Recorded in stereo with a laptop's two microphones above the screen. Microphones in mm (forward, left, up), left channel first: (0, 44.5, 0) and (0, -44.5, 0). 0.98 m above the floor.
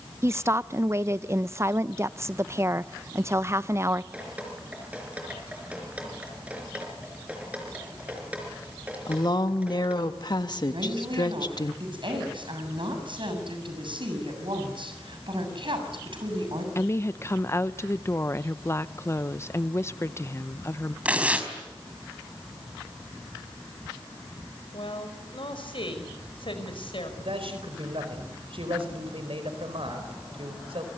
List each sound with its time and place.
0.2 s a woman speaking: 30° right (ahead or behind), 0.6 m
4.1 s dripping: 15° right (ahead or behind), 4 m
9.1 s a woman speaking: 50° left (ahead or behind), 1.6 m
10.7 s a woman speaking: 65° right (ahead or behind), 7.5 m
16.8 s a woman speaking: 30° left (ahead or behind), 0.7 m
21.1 s tearing paper: 15° right (ahead or behind), 4.5 m
24.7 s a woman speaking: 70° left (ahead or behind), 5.5 m
27.2 s a man speaking: 80° right, 4.5 m